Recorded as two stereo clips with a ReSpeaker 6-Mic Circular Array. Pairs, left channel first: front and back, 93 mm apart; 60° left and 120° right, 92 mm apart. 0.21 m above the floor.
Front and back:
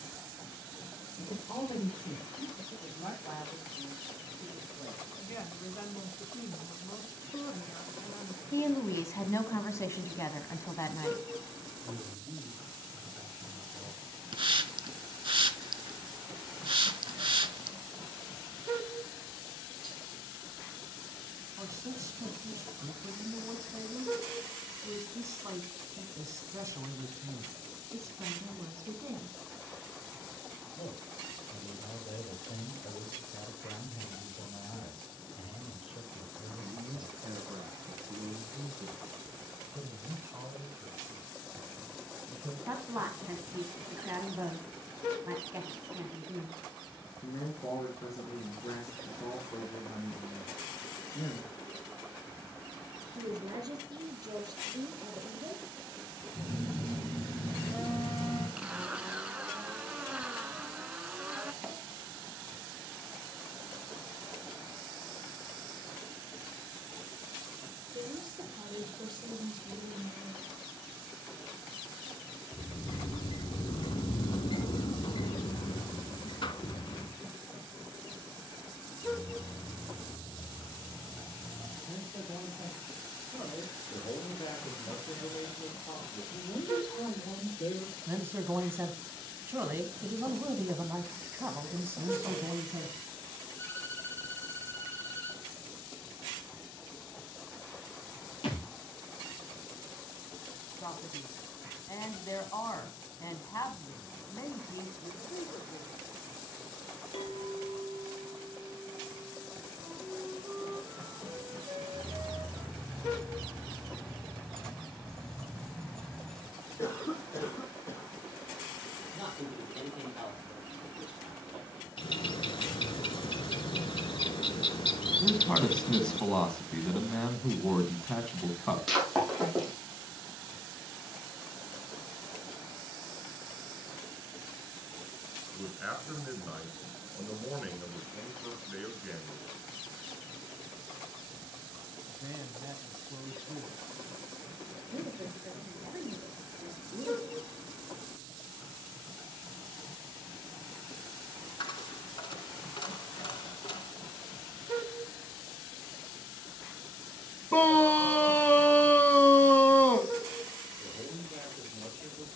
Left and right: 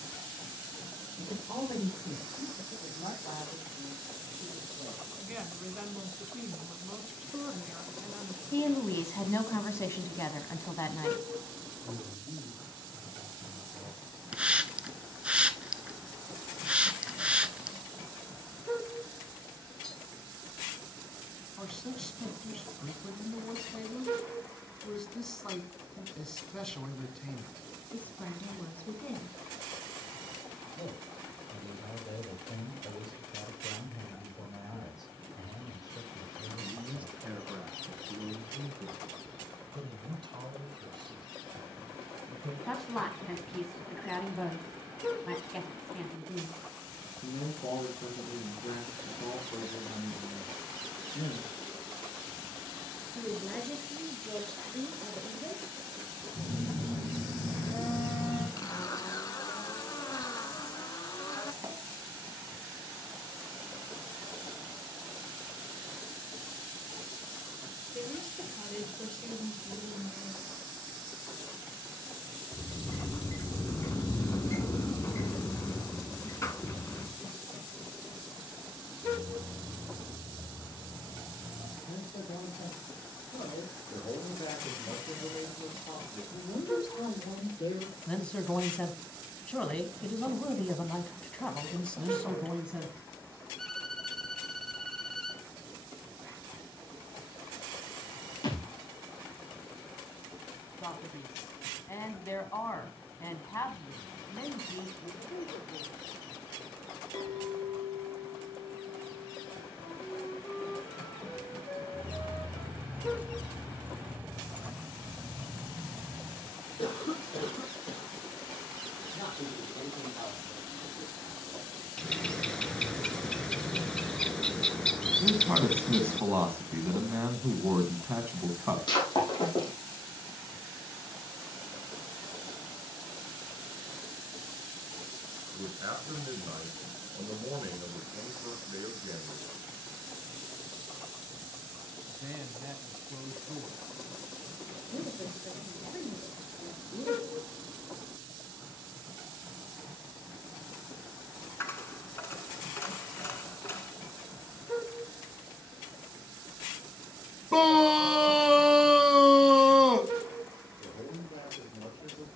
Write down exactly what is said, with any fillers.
It's already clear. With Mark Wilder's speech, she explained. Again, the resemblance between them was most extraordinary and unexpected. He and Louise had no conversation together until that night. Are such structures frequent in the West Haven? Or is this site especially retained? This Friday was within. Look, every now and then a thing aristocratic brown hangs before my eyes. And I'm in such a hurry to use it. Paragraph Louise Weasley. Putting new college or Cut black has ceased the crowding buzz. My sketch can't begin. The man followed presently and grasped the tall further uneasily. Yes. His Majesty brought three of England? They reached the cottage where Susan's beating was. They're going to... Well, they're holding back as much information as possible. He wonders how one dared... Then Sir Gawain said, "Surely it is unworthy of a knight to travel in such... Then Sir Gawain said... Socrates, and there are, and have been, many kings with the greater good. I cannot think it is anything else than a piece of witchcraft, Your Excellency. What part of Smith's philosophy that a man who wore a detachable cup It was after midnight on the morning of the twenty-first day of January. The band met with closed doors. You're the first person I ever knew that could stand a bootable. They're holding back as much information.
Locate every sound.
1.2 s a woman speaking: 20° left, 4.5 m
2.7 s a woman speaking: 40° left, 8 m
5.2 s a woman speaking: 40° right, 1.6 m
8.5 s a woman speaking: 25° left, 1.3 m
11.8 s a man speaking: 100° left, 3.5 m
14.3 s a hiss: 165° left, 0.6 m
19.8 s tapping: 25° right, 3 m
21.6 s a man speaking: 140° left, 1.6 m
27.9 s a woman speaking: 130° left, 2.0 m
30.8 s a man speaking: 10° left, 6 m
36.5 s a woman speaking: 170° left, 2 m
39.7 s a man speaking: 120° right, 2.0 m
42.7 s a woman speaking: 145° left, 1.4 m
47.2 s a man speaking: 50° left, 2.5 m
53.1 s a woman speaking: 140° left, 3 m
56.4 s a phone buzzing: 80° left, 6 m
58.6 s a zipper: 105° left, 0.6 m
61.6 s a pop: 105° right, 1.8 m
67.9 s a woman speaking: 145° left, 4 m
72.5 s a sliding door: 5° left, 0.7 m
79.0 s keys jangling: 30° left, 4.5 m
81.9 s a man speaking: 80° left, 6.5 m
83.9 s a man speaking: 30° left, 4 m
86.3 s a woman speaking: 25° left, 5.5 m
88.1 s a man speaking: 130° left, 1.6 m
92.0 s a man speaking: 165° left, 2.0 m
93.6 s a violin: 25° right, 1.1 m
98.4 s a thud: 20° left, 5 m
100.8 s a man speaking: 25° left, 1.4 m
105.0 s a woman speaking: 30° left, 7.5 m
107.1 s a clink: 15° left, 3 m
109.8 s a flute: 125° left, 3.5 m
111.9 s keys jangling: 75° right, 1.0 m
116.8 s a cough: 60° left, 7 m
119.0 s a man speaking: 105° left, 5.5 m
122.0 s a bird: 20° right, 0.7 m
125.2 s a man speaking: 75° right, 1.8 m
128.9 s breaking glass: 90° left, 6 m
135.5 s a man speaking: 95° right, 2 m
142.1 s a man speaking: 165° right, 1.3 m
144.9 s a woman speaking: 115° left, 4 m
151.6 s a dropped coin: straight ahead, 1.0 m
157.5 s a scream: 40° right, 1.1 m
160.8 s a man speaking: 80° left, 4.5 m